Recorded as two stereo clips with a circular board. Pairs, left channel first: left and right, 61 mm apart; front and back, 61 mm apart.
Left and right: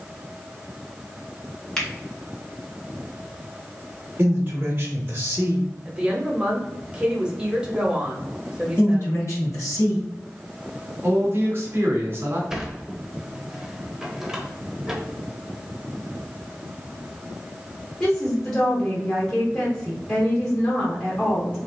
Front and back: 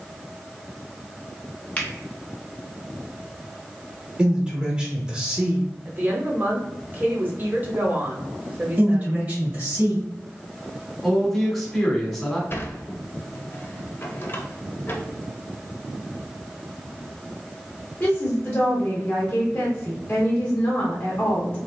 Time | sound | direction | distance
1.8 | a finger snap | 35° left | 1.0 m
4.2 | a man speaking | 115° right | 0.9 m
5.8 | a woman speaking | 155° right | 1.1 m
8.8 | a man speaking | 125° left | 2.0 m
11.0 | a man speaking | 85° right | 1.3 m
12.5 | a sliding door | 10° right | 0.7 m
18.0 | a woman speaking | 45° left | 1.1 m